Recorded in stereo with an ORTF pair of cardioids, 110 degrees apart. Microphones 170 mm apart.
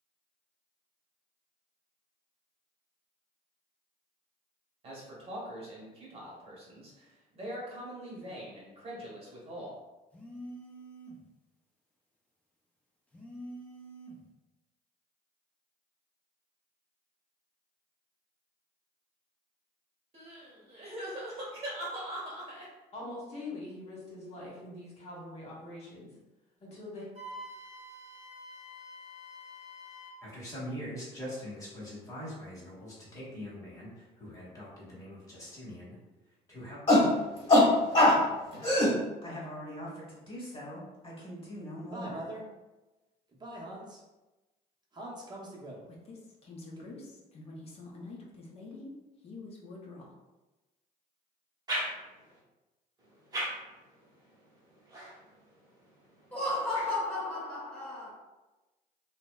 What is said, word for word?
As for talkers and futile persons, they are commonly vain and credulous withal. Almost daily he risked his life in these cavalry operations, until they... After some years, Justinus was advised by his nobles to take the young man, who had adopted the name of Justinian, to help... I have already offered to do so. I can do no more. Goodbye, Mother. Goodbye, Hans. Hans comes to go. With this came Sir Bruce, and when he saw a knight with his lady, he was wood raw.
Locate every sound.
4.8 s a man speaking: 35° right, 1.1 m
10.1 s a phone buzzing: 10° left, 0.6 m
20.1 s crying: 40° right, 1.0 m
22.9 s a woman speaking: 40° left, 1.2 m
27.1 s a flute: 35° right, 1.0 m
30.2 s a man speaking: 20° left, 1.1 m
36.9 s a shout: 35° left, 1.2 m
39.2 s a woman speaking: 35° left, 1.2 m
41.8 s a man speaking: 25° right, 0.7 m
45.9 s a woman speaking: 40° left, 0.6 m
51.7 s a whoosh: 25° right, 0.8 m
56.3 s laughter: 15° left, 1.0 m